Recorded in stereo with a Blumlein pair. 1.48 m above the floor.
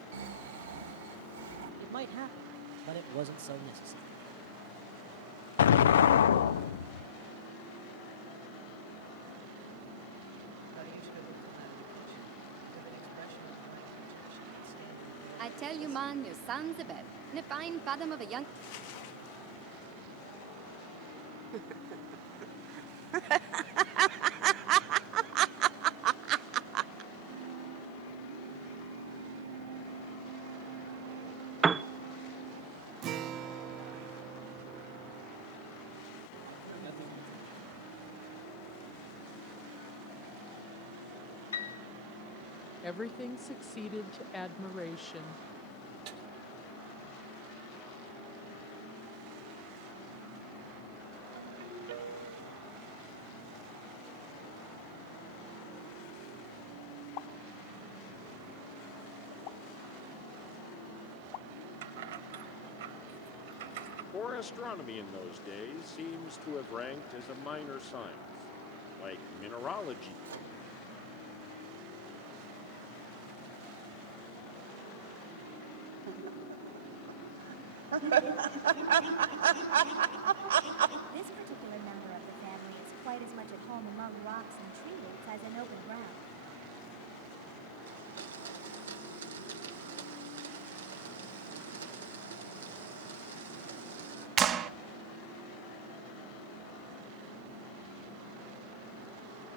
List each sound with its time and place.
0.1 s snoring: 65° right, 3 m
1.8 s a man speaking: 55° right, 0.5 m
5.6 s an explosion: 65° left, 0.5 m
10.8 s a man speaking: 55° right, 3 m
15.4 s a woman speaking: 30° right, 1.3 m
18.6 s crumpling: 50° left, 1.1 m
21.5 s laughter: 35° right, 0.5 m
27.1 s a flute: 60° right, 4 m
31.6 s a piano: 15° right, 0.5 m
33.0 s a guitar: 30° right, 0.7 m
36.5 s a man speaking: 70° right, 3 m
41.5 s a piano: 70° left, 1.7 m
42.8 s a woman speaking: 10° left, 0.6 m
46.1 s a snare drum: 45° right, 1.8 m
51.4 s a ringtone: 60° right, 3 m
57.2 s a pop: 45° left, 1.3 m
61.8 s keys jangling: 55° right, 2.5 m
64.1 s a man speaking: 20° left, 1.1 m
70.2 s a microwave: 70° right, 3 m
76.1 s laughter: 65° right, 3 m
81.1 s a woman speaking: 55° right, 2.5 m
87.9 s a blender: 65° right, 1.3 m
94.4 s a clap: 25° right, 0.9 m